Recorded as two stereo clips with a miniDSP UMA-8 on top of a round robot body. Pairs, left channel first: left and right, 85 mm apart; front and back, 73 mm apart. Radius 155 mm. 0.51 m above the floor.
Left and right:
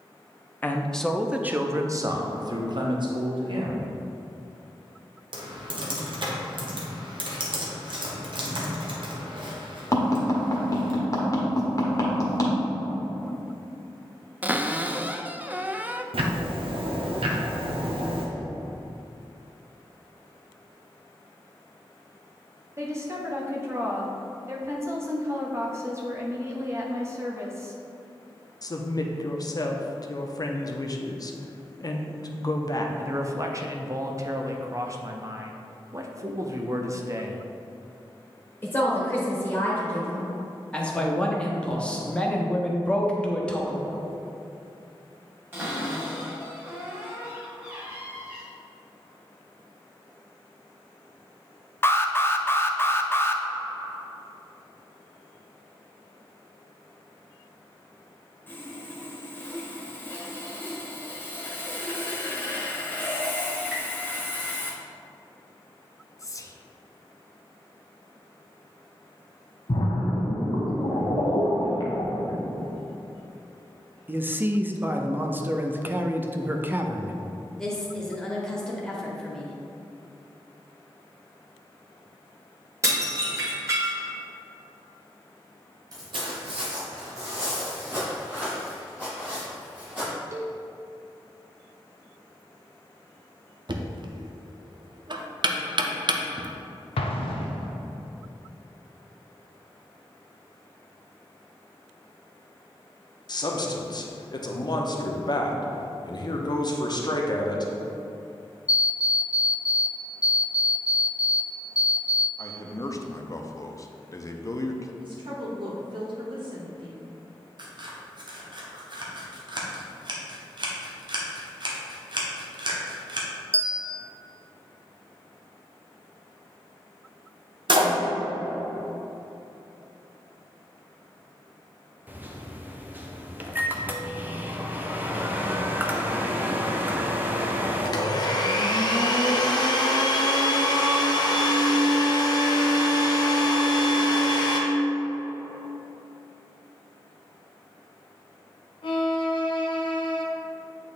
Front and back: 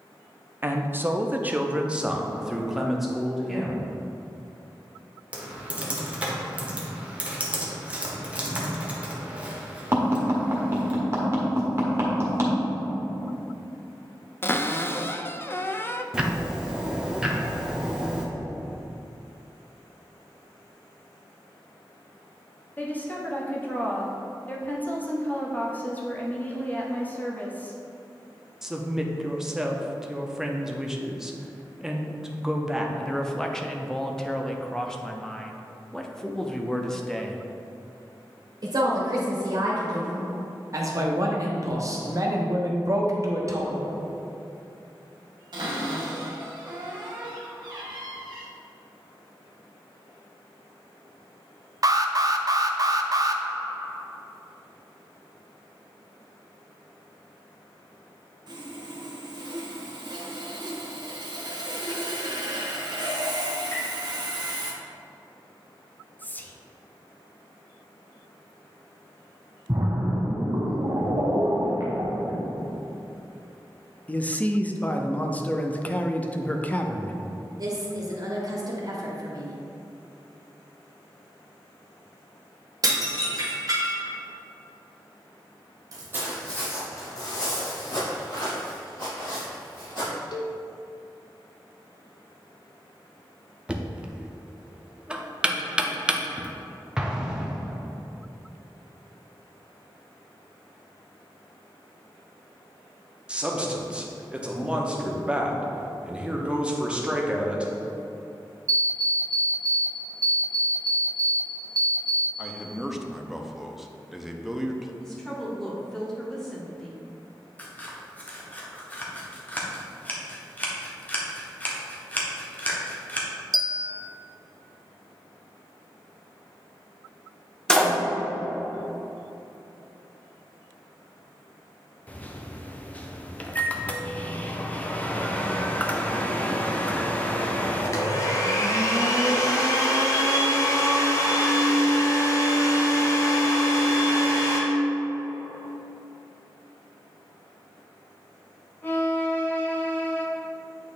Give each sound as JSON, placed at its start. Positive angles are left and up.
{"t": 0.6, "sound": "a man speaking", "azimuth_deg": 145, "distance_m": 0.8}
{"t": 5.3, "sound": "typing on a keyboard", "azimuth_deg": -105, "distance_m": 1.4}
{"t": 9.9, "sound": "tapping", "azimuth_deg": 130, "distance_m": 1.6}
{"t": 14.4, "sound": "a cupboard door", "azimuth_deg": -30, "distance_m": 0.6}
{"t": 16.1, "sound": "ticking", "azimuth_deg": -100, "distance_m": 0.9}
{"t": 22.8, "sound": "a woman speaking", "azimuth_deg": -55, "distance_m": 1.3}
{"t": 28.6, "sound": "a woman speaking", "azimuth_deg": 100, "distance_m": 0.9}
{"t": 33.0, "sound": "a man speaking", "azimuth_deg": -80, "distance_m": 0.8}
{"t": 38.6, "sound": "a woman speaking", "azimuth_deg": 155, "distance_m": 1.4}
{"t": 40.7, "sound": "a man speaking", "azimuth_deg": 165, "distance_m": 1.3}
{"t": 45.5, "sound": "a cupboard door", "azimuth_deg": -155, "distance_m": 1.6}
{"t": 51.8, "sound": "an alarm", "azimuth_deg": 150, "distance_m": 0.5}
{"t": 58.5, "sound": "sawing", "azimuth_deg": 160, "distance_m": 1.4}
{"t": 63.7, "sound": "tapping", "azimuth_deg": -10, "distance_m": 1.8}
{"t": 66.2, "sound": "whispering", "azimuth_deg": 60, "distance_m": 0.8}
{"t": 69.7, "sound": "a splash", "azimuth_deg": 130, "distance_m": 0.6}
{"t": 74.1, "sound": "a man speaking", "azimuth_deg": -50, "distance_m": 0.7}
{"t": 77.6, "sound": "a woman speaking", "azimuth_deg": 170, "distance_m": 1.6}
{"t": 82.8, "sound": "dishes clattering", "azimuth_deg": -145, "distance_m": 1.4}
{"t": 85.9, "sound": "footsteps", "azimuth_deg": -140, "distance_m": 1.0}
{"t": 90.3, "sound": "a cowbell", "azimuth_deg": -30, "distance_m": 0.7}
{"t": 93.7, "sound": "knocking", "azimuth_deg": -105, "distance_m": 0.7}
{"t": 97.0, "sound": "an explosion", "azimuth_deg": 100, "distance_m": 0.5}
{"t": 103.3, "sound": "a man speaking", "azimuth_deg": 110, "distance_m": 1.0}
{"t": 108.7, "sound": "an alarm clock", "azimuth_deg": 140, "distance_m": 0.7}
{"t": 112.4, "sound": "a man speaking", "azimuth_deg": 95, "distance_m": 0.8}
{"t": 115.0, "sound": "a woman speaking", "azimuth_deg": -80, "distance_m": 2.0}
{"t": 117.6, "sound": "scissors", "azimuth_deg": -70, "distance_m": 1.3}
{"t": 123.5, "sound": "a bell", "azimuth_deg": -150, "distance_m": 0.6}
{"t": 127.7, "sound": "a door slam", "azimuth_deg": -80, "distance_m": 1.3}
{"t": 132.1, "sound": "a microwave", "azimuth_deg": -45, "distance_m": 0.9}
{"t": 137.8, "sound": "a blender", "azimuth_deg": 50, "distance_m": 0.7}
{"t": 148.8, "sound": "a violin", "azimuth_deg": 65, "distance_m": 0.5}